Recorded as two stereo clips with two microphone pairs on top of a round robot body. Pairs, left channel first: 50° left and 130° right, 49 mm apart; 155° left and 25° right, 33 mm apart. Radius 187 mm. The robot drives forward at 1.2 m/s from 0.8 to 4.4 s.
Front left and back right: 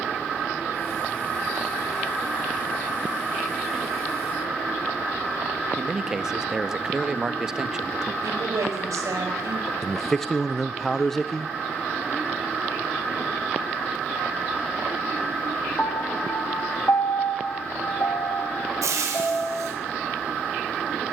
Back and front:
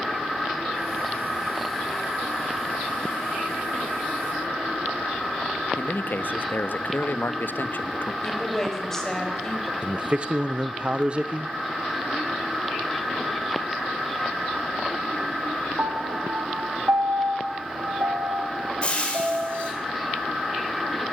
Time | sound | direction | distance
5.8 | a man speaking | 150° left | 1.3 m
8.2 | a woman speaking | 125° right | 4.5 m
9.8 | a man speaking | 15° right | 0.9 m
15.8 | a piano | straight ahead | 1.4 m
18.8 | frying | 145° right | 5 m